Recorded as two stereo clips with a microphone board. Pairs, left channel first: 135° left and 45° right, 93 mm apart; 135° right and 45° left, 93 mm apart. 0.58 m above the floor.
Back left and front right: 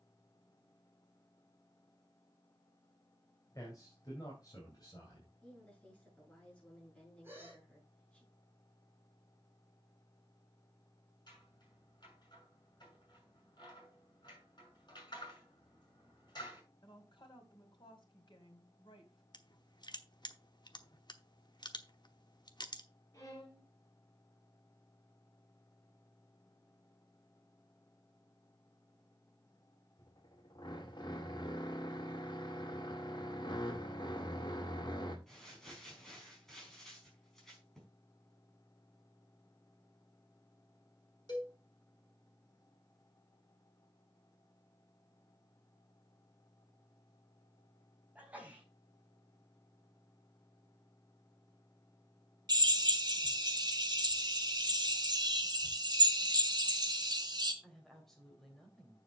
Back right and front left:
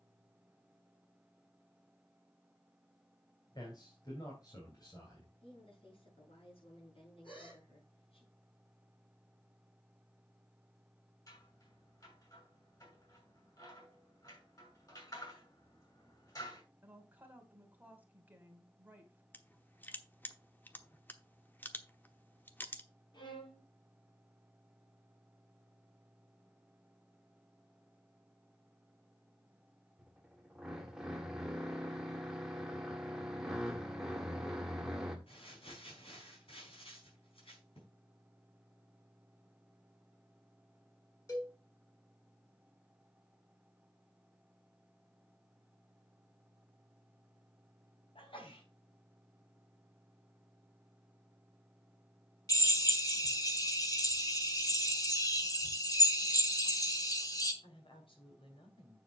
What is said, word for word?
Hence did not so decide. Seeing the face of the wise woman bending over her, she... And I'll cut out the McCloskey gang right. I have absolutely nothing.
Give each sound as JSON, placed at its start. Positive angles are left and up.
{"t": 3.5, "sound": "a man speaking", "azimuth_deg": -175, "distance_m": 3.0}
{"t": 5.4, "sound": "a woman speaking", "azimuth_deg": -145, "distance_m": 6.5}
{"t": 7.2, "sound": "a gasp", "azimuth_deg": -110, "distance_m": 5.0}
{"t": 11.3, "sound": "scissors", "azimuth_deg": 175, "distance_m": 6.5}
{"t": 16.8, "sound": "a woman speaking", "azimuth_deg": 115, "distance_m": 2.5}
{"t": 19.3, "sound": "crushing", "azimuth_deg": 160, "distance_m": 1.0}
{"t": 23.1, "sound": "a violin", "azimuth_deg": -175, "distance_m": 4.0}
{"t": 30.0, "sound": "a drill", "azimuth_deg": 130, "distance_m": 1.7}
{"t": 35.3, "sound": "crumpling", "azimuth_deg": -140, "distance_m": 4.5}
{"t": 41.3, "sound": "a cowbell", "azimuth_deg": 175, "distance_m": 6.5}
{"t": 48.1, "sound": "a sneeze", "azimuth_deg": -120, "distance_m": 4.0}
{"t": 52.5, "sound": "a drill", "azimuth_deg": -85, "distance_m": 1.7}
{"t": 57.6, "sound": "a woman speaking", "azimuth_deg": -140, "distance_m": 3.0}